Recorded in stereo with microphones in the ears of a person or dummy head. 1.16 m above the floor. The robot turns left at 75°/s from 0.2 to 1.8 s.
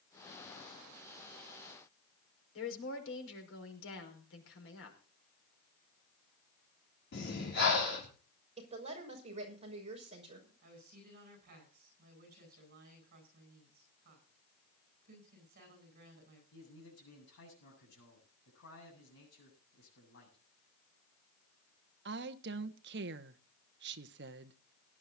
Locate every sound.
2.5 s a woman speaking: 80° left, 5 m
7.1 s breathing: 50° left (ahead or behind), 3.5 m
8.6 s a woman speaking: 35° right (ahead or behind), 6 m
10.6 s a woman speaking: 55° right (ahead or behind), 10 m
16.5 s a man speaking: 60° left (ahead or behind), 8 m
22.1 s a woman speaking: 55° right (ahead or behind), 1.1 m